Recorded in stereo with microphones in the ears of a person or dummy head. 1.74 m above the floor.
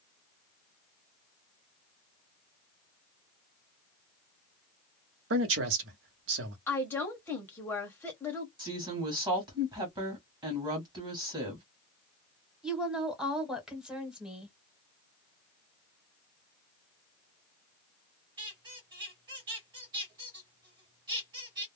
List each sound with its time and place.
5.3 s a man speaking: 80° right, 0.9 m
6.7 s a woman speaking: 15° left (ahead or behind), 0.8 m
8.6 s a woman speaking: 20° right (ahead or behind), 1.0 m
12.6 s a woman speaking: 5° right (ahead or behind), 1.1 m
18.4 s a squeak: 25° right (ahead or behind), 1.6 m